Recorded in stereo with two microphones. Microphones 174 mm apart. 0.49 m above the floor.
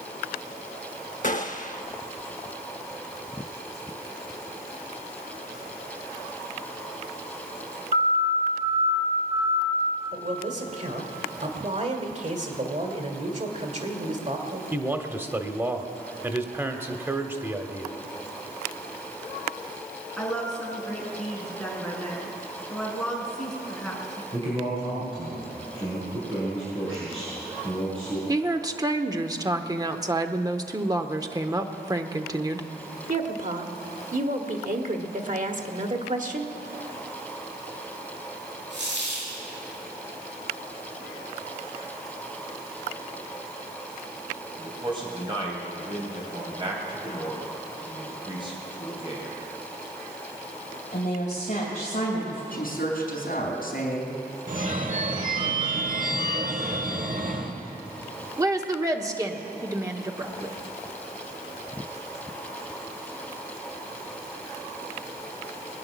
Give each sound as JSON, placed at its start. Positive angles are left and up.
{"t": 1.2, "sound": "a gunshot", "side_deg": 50, "distance_m": 0.7}
{"t": 7.9, "sound": "a siren", "side_deg": -40, "distance_m": 6.0}
{"t": 10.1, "sound": "a man speaking", "side_deg": -45, "distance_m": 2.0}
{"t": 14.7, "sound": "a man speaking", "side_deg": -15, "distance_m": 1.3}
{"t": 20.2, "sound": "a woman speaking", "side_deg": 5, "distance_m": 4.5}
{"t": 24.3, "sound": "a man speaking", "side_deg": -30, "distance_m": 5.0}
{"t": 28.3, "sound": "a woman speaking", "side_deg": -20, "distance_m": 0.9}
{"t": 33.1, "sound": "a woman speaking", "side_deg": -50, "distance_m": 1.5}
{"t": 38.7, "sound": "a dropped coin", "side_deg": -80, "distance_m": 7.0}
{"t": 44.6, "sound": "a man speaking", "side_deg": -30, "distance_m": 3.0}
{"t": 50.9, "sound": "a woman speaking", "side_deg": 45, "distance_m": 3.0}
{"t": 52.5, "sound": "a woman speaking", "side_deg": 55, "distance_m": 4.0}
{"t": 54.5, "sound": "a phone ringing", "side_deg": -50, "distance_m": 1.3}
{"t": 58.4, "sound": "a woman speaking", "side_deg": -20, "distance_m": 1.2}